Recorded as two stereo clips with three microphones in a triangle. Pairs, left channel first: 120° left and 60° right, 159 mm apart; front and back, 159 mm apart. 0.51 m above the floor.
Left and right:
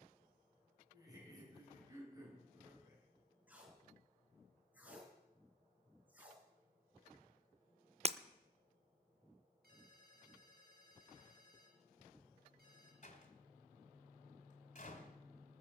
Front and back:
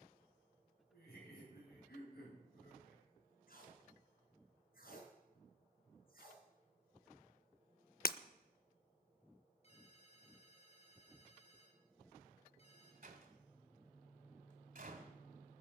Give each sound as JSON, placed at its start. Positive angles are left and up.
{"t": 0.9, "sound": "laughter", "azimuth_deg": 5, "distance_m": 7.0}
{"t": 3.5, "sound": "tape being pulled", "azimuth_deg": 20, "distance_m": 3.5}
{"t": 8.1, "sound": "breaking glass", "azimuth_deg": -10, "distance_m": 0.5}
{"t": 9.6, "sound": "a ringtone", "azimuth_deg": -50, "distance_m": 4.5}
{"t": 13.0, "sound": "a door slam", "azimuth_deg": 155, "distance_m": 1.9}